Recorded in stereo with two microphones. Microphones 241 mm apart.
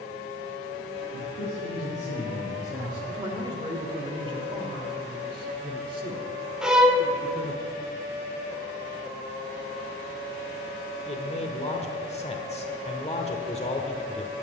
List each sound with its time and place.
1.1 s a man speaking: 80° left, 6 m; by 3.0 s 75° left (ahead or behind), 6 m
3.1 s a man speaking: 20° right (ahead or behind), 1.5 m
6.6 s a violin: 5° right (ahead or behind), 1.2 m
11.1 s a man speaking: 25° left (ahead or behind), 1.1 m